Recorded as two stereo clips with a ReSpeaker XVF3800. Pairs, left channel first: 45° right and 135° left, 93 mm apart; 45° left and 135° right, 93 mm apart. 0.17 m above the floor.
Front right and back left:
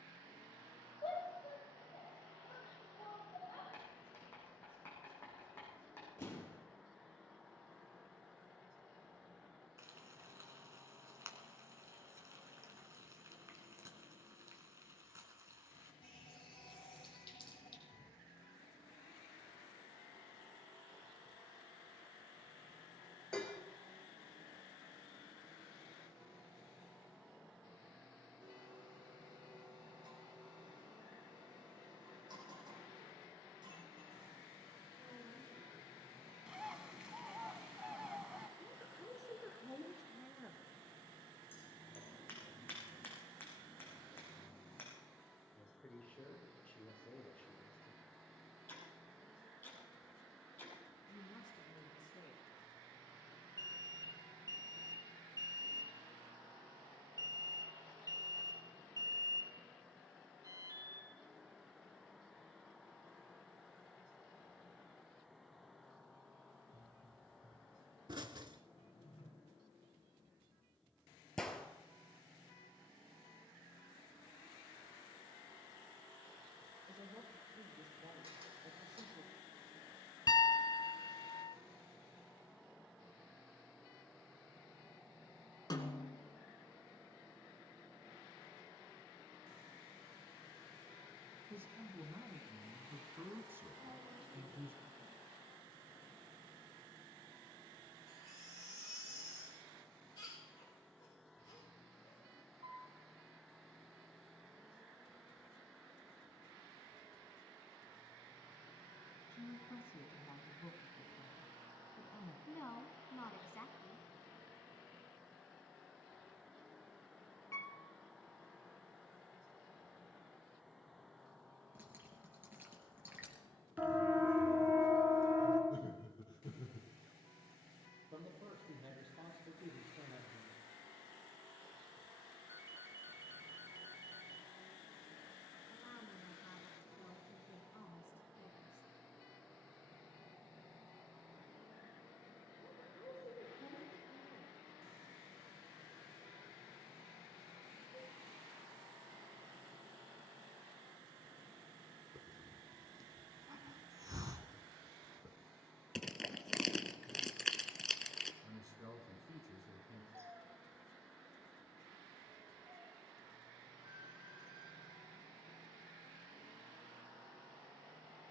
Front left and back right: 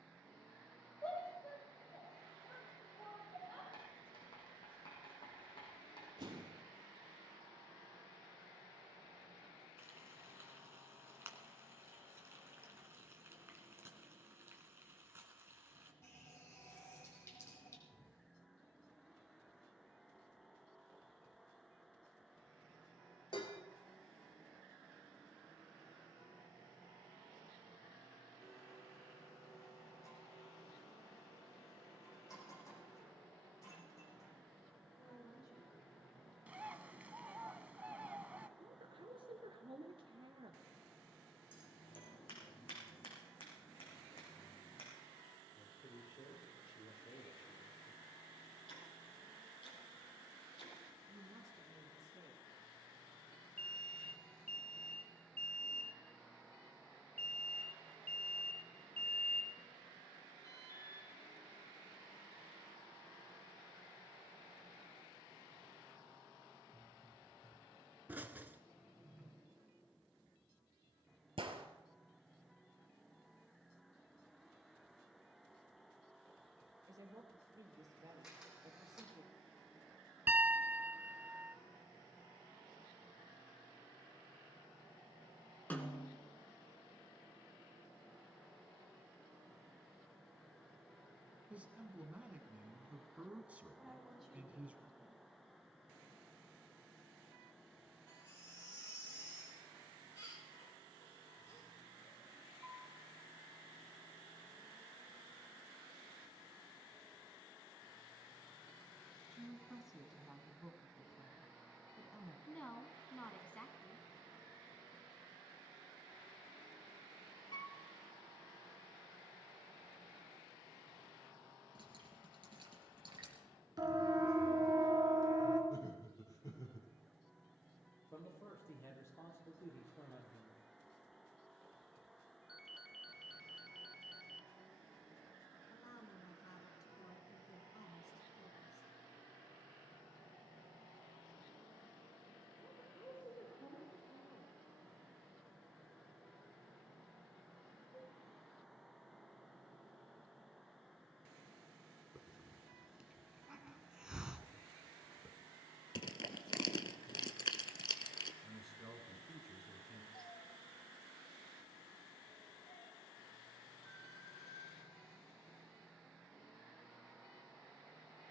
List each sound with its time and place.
1.0 s a shout: 20° right, 4.5 m; by 3.6 s 15° left, 3.5 m
3.7 s writing: 20° left, 7 m
6.2 s an explosion: 105° right, 4.5 m
9.8 s frying: 175° left, 2 m
16.0 s a running tap: 15° right, 3.5 m
17.9 s whispering: straight ahead, 5.5 m
23.3 s dishes clattering: 35° left, 2 m
28.4 s a blender: 100° left, 9 m
35.0 s a woman speaking: 85° left, 7.5 m
36.5 s a bird: 165° right, 0.8 m
38.6 s a woman speaking: 135° right, 2 m
41.5 s scissors: 25° left, 6.5 m
45.5 s a man speaking: 30° left, 4.5 m
48.7 s ticking: 25° left, 5 m
51.1 s a woman speaking: 85° right, 4 m
53.6 s an alarm: 110° left, 1.1 m
60.4 s an alarm: 90° left, 4 m
66.7 s a pop: 155° left, 1.0 m
68.8 s a drawer: 50° right, 3 m
71.4 s a gunshot: 130° right, 1.6 m
76.9 s a woman speaking: 175° left, 3 m
78.2 s a camera shutter: 140° left, 5 m
80.3 s a piano: 70° right, 0.7 m
85.7 s a snare drum: 25° right, 2 m
91.5 s a man speaking: 170° left, 1.4 m
93.8 s a woman speaking: 135° left, 7.5 m
98.1 s a baby crying: straight ahead, 7 m
102.6 s a piano: 130° left, 7.5 m
109.3 s a woman speaking: 55° right, 1.6 m
112.5 s a woman speaking: 15° right, 1.5 m
117.5 s a piano: 10° left, 1.2 m
121.8 s dripping: 160° right, 2.5 m
123.8 s a siren: 160° right, 2 m; by 125.6 s 175° right, 2.5 m
125.7 s laughter: 10° right, 4 m
128.1 s a man speaking: 105° left, 4 m
132.5 s a ringtone: 150° left, 0.7 m
135.7 s a woman speaking: 10° left, 2 m
142.6 s a woman speaking: 10° right, 6 m
147.9 s a cowbell: 5° left, 4 m
152.2 s a hiss: 145° left, 1.3 m
155.9 s crushing: 40° left, 0.8 m
158.4 s a man speaking: 135° left, 2 m
160.1 s a cat meowing: 75° left, 1.9 m
163.8 s a squeak: 100° left, 3 m